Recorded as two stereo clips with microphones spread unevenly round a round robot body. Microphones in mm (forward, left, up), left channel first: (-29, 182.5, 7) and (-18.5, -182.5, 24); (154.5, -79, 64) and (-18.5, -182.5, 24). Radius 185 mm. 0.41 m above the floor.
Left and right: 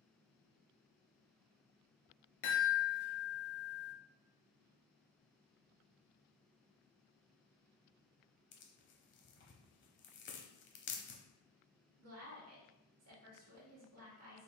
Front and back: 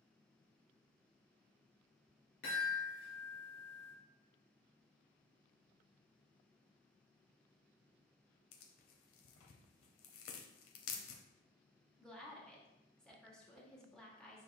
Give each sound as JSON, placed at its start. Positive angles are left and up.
{"t": 2.4, "sound": "a chime", "azimuth_deg": 70, "distance_m": 1.6}
{"t": 8.5, "sound": "tearing paper", "azimuth_deg": 30, "distance_m": 0.7}
{"t": 12.0, "sound": "a woman speaking", "azimuth_deg": -70, "distance_m": 1.6}